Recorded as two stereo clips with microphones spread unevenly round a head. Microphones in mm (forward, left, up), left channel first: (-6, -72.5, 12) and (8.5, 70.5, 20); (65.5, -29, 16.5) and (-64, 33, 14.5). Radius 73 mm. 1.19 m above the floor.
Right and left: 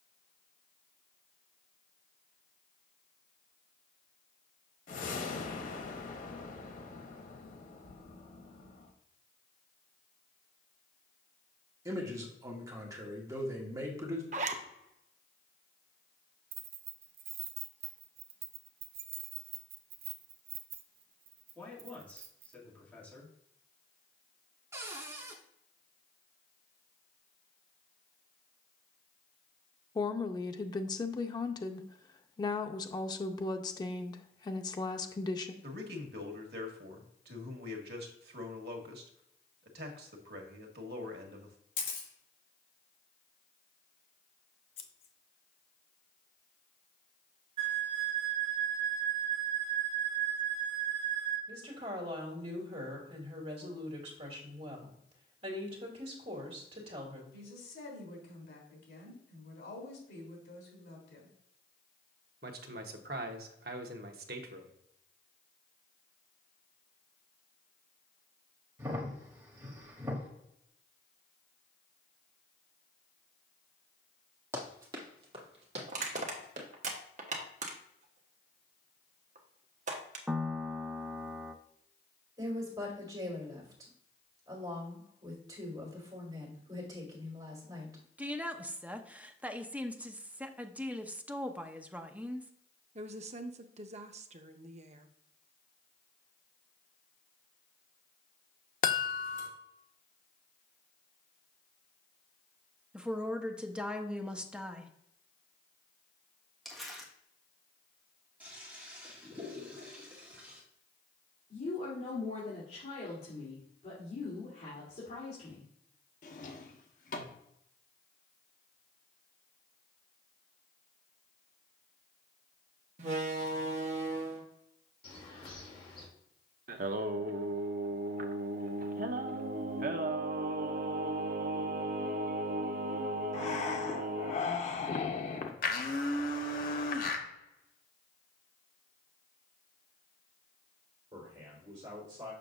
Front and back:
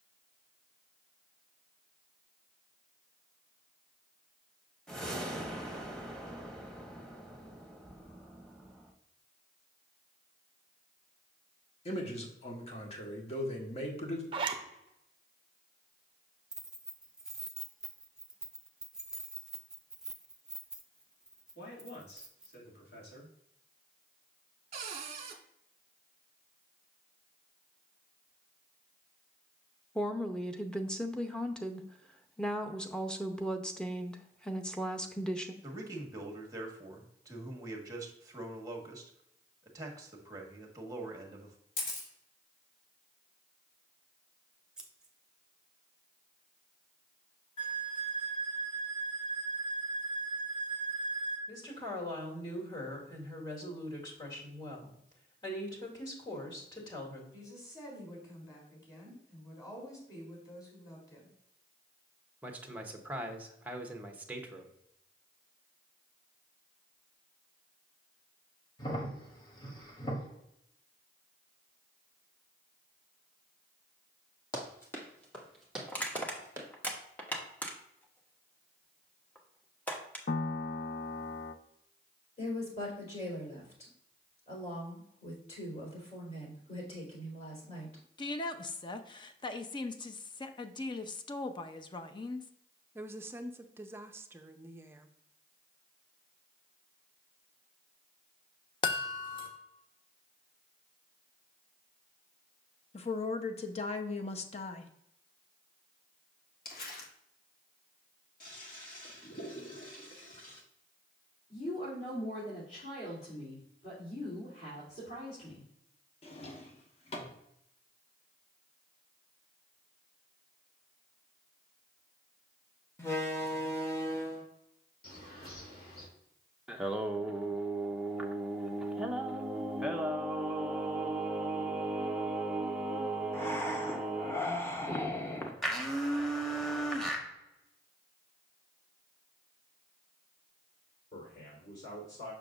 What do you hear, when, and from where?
4.9 s a whoosh: 110° right, 1.0 m
11.8 s a man speaking: 15° left, 1.6 m
14.3 s a zipper: 105° left, 0.6 m
16.5 s keys jangling: 70° left, 0.6 m
21.6 s a man speaking: 15° right, 2.5 m
24.7 s a cupboard door: 140° left, 1.0 m
29.9 s a woman speaking: 105° right, 0.6 m
35.6 s a man speaking: 90° left, 1.4 m
41.8 s a camera shutter: 60° right, 3 m
44.8 s scissors: 120° right, 0.7 m
47.6 s a flute: 30° left, 2 m
51.5 s a woman speaking: 35° left, 2.5 m
57.3 s a woman speaking: 90° right, 3 m
62.4 s a man speaking: 75° left, 1.0 m
68.8 s a crack: 25° left, 1.3 m
74.5 s running footsteps: 25° left, 1.5 m; by 76.7 s 85° left, 1.9 m
75.9 s crushing: 55° left, 1.1 m
80.3 s a piano: straight ahead, 0.5 m
82.4 s a woman speaking: 20° left, 3.5 m
88.2 s a woman speaking: 5° left, 0.6 m
93.0 s a woman speaking: 90° left, 0.6 m
98.8 s a chime: 80° right, 1.1 m
102.9 s a woman speaking: straight ahead, 0.8 m
106.7 s crumpling: 5° right, 1.5 m
108.4 s a toilet flushing: 5° left, 2 m
111.5 s a woman speaking: 55° right, 3 m
116.2 s a drawer: 70° right, 1.0 m
123.0 s a door slam: 45° left, 1.0 m
125.0 s a bird: 45° right, 3.5 m
126.7 s singing: 70° left, 0.7 m
133.3 s breathing: 95° right, 0.8 m
135.6 s a blender: 115° right, 0.9 m
141.1 s a man speaking: 20° left, 3 m